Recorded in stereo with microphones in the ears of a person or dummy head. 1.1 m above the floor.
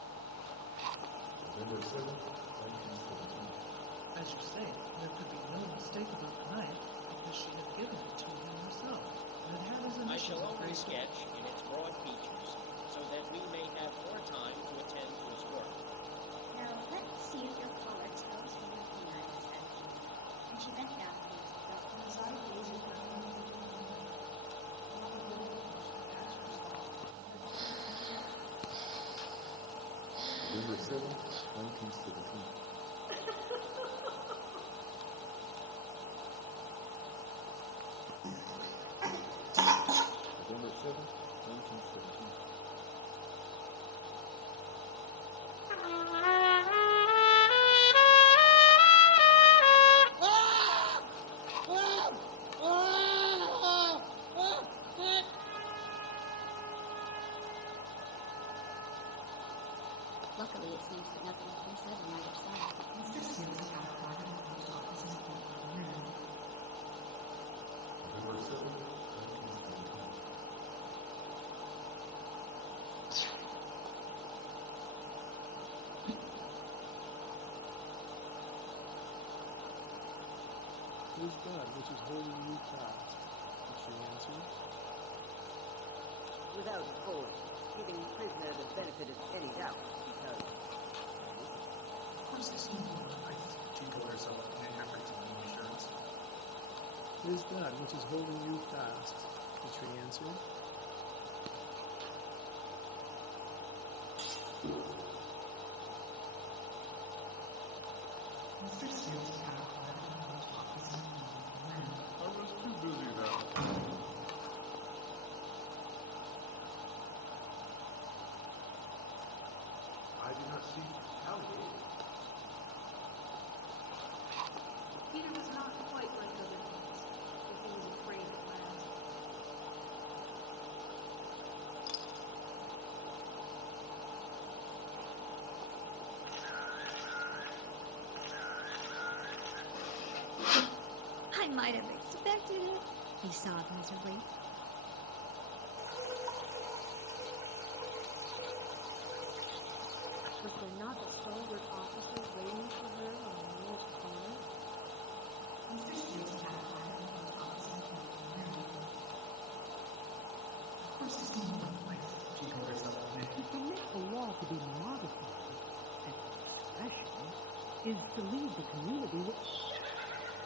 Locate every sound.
1.4 s a man speaking: 35° left (ahead or behind), 5 m
4.2 s a woman speaking: 70° right (ahead or behind), 1.6 m
10.1 s a man speaking: 40° left (ahead or behind), 1.2 m
16.5 s a woman speaking: 45° right (ahead or behind), 2.5 m
21.9 s a woman speaking: 65° left (ahead or behind), 8 m
27.5 s breathing: 30° right (ahead or behind), 4.5 m
30.4 s a man speaking: 20° right (ahead or behind), 1.9 m
33.1 s a giggle: 10° right (ahead or behind), 4 m
38.2 s a cough: 20° right (ahead or behind), 1.6 m
40.4 s a man speaking: 30° left (ahead or behind), 1.1 m
45.7 s a trumpet: 35° left (ahead or behind), 0.5 m
50.2 s a scream: 30° right (ahead or behind), 0.9 m
55.3 s a trumpet: 70° right (ahead or behind), 8.5 m
60.4 s a woman speaking: 30° left (ahead or behind), 1.1 m
62.9 s a woman speaking: 50° right (ahead or behind), 7.5 m
68.0 s a man speaking: 65° right (ahead or behind), 4.5 m
73.1 s a gunshot: 25° left (ahead or behind), 2 m
76.0 s a whoosh: 60° right (ahead or behind), 1.6 m
81.2 s a man speaking: 25° left (ahead or behind), 0.5 m
86.5 s a man speaking: 10° right (ahead or behind), 1.1 m
92.1 s a man speaking: 75° left (ahead or behind), 4 m
97.2 s a man speaking: 45° left (ahead or behind), 1.0 m
104.2 s a clunk: 35° right (ahead or behind), 9 m
108.6 s a woman speaking: 55° right (ahead or behind), 8.5 m
112.2 s a man speaking: 75° left (ahead or behind), 1.8 m
113.5 s a door slam: 75° right (ahead or behind), 4.5 m
120.2 s a man speaking: 75° left (ahead or behind), 3 m
125.1 s a woman speaking: 85° left, 3.5 m
131.9 s a dropped coin: 65° left (ahead or behind), 1.4 m
136.3 s a camera shutter: 10° right (ahead or behind), 3.5 m
139.7 s sawing: 40° left (ahead or behind), 0.5 m
141.3 s a woman speaking: 55° right (ahead or behind), 0.5 m
145.8 s dripping: 15° right (ahead or behind), 4.5 m
150.4 s a woman speaking: 5° left (ahead or behind), 1.4 m
155.7 s a woman speaking: 65° right (ahead or behind), 9.5 m
160.8 s a man speaking: 55° right (ahead or behind), 7 m
163.4 s a man speaking: 10° right (ahead or behind), 0.5 m
169.4 s laughter: 25° right (ahead or behind), 3.5 m